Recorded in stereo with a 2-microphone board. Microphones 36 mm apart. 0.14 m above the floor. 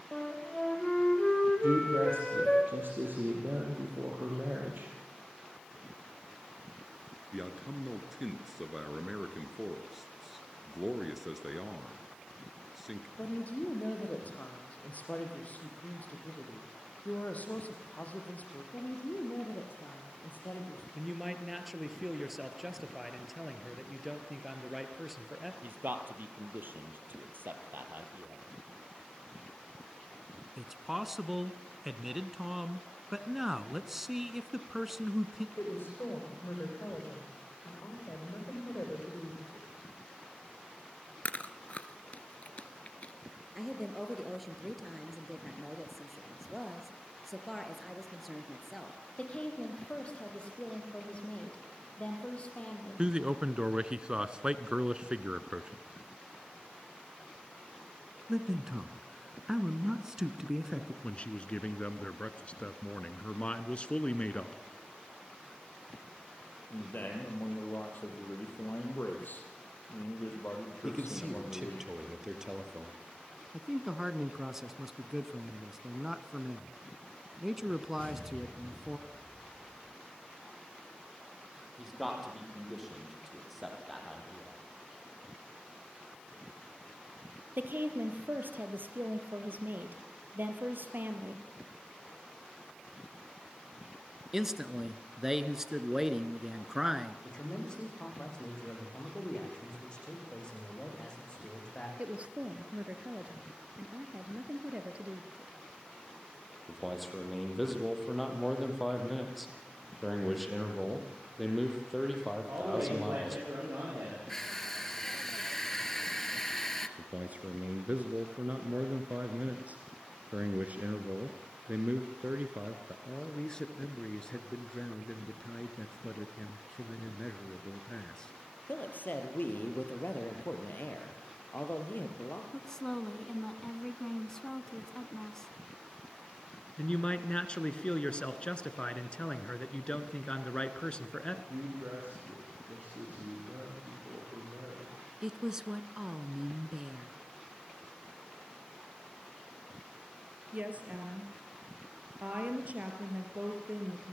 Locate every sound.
0.1 s a flute: 20° left (ahead or behind), 5.5 m
1.6 s a man speaking: 70° right (ahead or behind), 4.5 m
7.3 s a man speaking: 10° right (ahead or behind), 2.5 m
13.2 s a woman speaking: 45° left (ahead or behind), 5 m
18.7 s a woman speaking: 70° left (ahead or behind), 3.5 m
20.9 s a man speaking: 5° right (ahead or behind), 3 m
25.6 s a man speaking: 70° right (ahead or behind), 3 m
30.6 s a man speaking: 10° right (ahead or behind), 1.2 m
35.6 s a woman speaking: 80° left, 9.5 m
41.2 s chewing: 45° left (ahead or behind), 1.1 m
43.5 s a woman speaking: centre (ahead or behind), 3 m
49.2 s a woman speaking: 35° left (ahead or behind), 5.5 m
53.0 s a man speaking: 30° right (ahead or behind), 1.3 m
58.3 s a man speaking: 15° right (ahead or behind), 1.7 m
61.0 s a man speaking: 35° left (ahead or behind), 1.5 m
66.7 s a man speaking: 60° left (ahead or behind), 5.5 m
70.8 s a man speaking: 15° right (ahead or behind), 4 m
73.5 s a man speaking: 15° right (ahead or behind), 1.1 m
78.0 s an explosion: 30° left (ahead or behind), 9.5 m
81.8 s a man speaking: 5° right (ahead or behind), 7 m
87.6 s a woman speaking: 70° right (ahead or behind), 3.5 m
94.3 s a man speaking: 10° right (ahead or behind), 1.7 m
97.2 s a man speaking: 25° left (ahead or behind), 9.5 m
102.0 s a woman speaking: 40° right (ahead or behind), 2.5 m
106.7 s a man speaking: centre (ahead or behind), 5 m
112.5 s a man speaking: 80° right, 10 m
114.3 s crushing: 10° left (ahead or behind), 1.9 m
117.0 s a man speaking: 50° right (ahead or behind), 1.7 m
123.0 s a man speaking: 20° left (ahead or behind), 2 m
128.7 s a woman speaking: 60° left (ahead or behind), 3.5 m
132.5 s a woman speaking: 15° left (ahead or behind), 1.4 m
136.8 s a man speaking: 30° left (ahead or behind), 1.9 m
141.5 s a man speaking: 70° right (ahead or behind), 7 m
145.2 s a woman speaking: 20° right (ahead or behind), 1.3 m
150.5 s a woman speaking: 45° right (ahead or behind), 3 m